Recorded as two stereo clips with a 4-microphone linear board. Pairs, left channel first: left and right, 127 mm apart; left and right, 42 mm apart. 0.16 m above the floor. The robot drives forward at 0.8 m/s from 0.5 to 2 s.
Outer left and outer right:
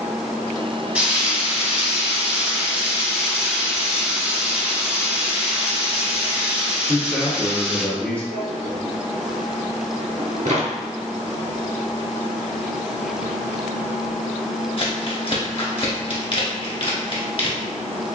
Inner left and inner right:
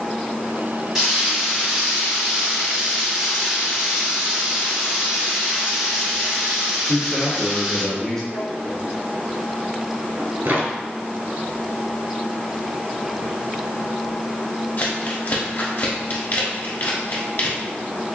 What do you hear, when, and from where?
0.9 s frying: 10° right (ahead or behind), 1.9 m; by 7.8 s 15° right (ahead or behind), 1.5 m
6.8 s a man speaking: 15° left (ahead or behind), 1.3 m
8.3 s a drawer: 70° right (ahead or behind), 0.7 m
14.8 s crumpling: 45° left (ahead or behind), 1.2 m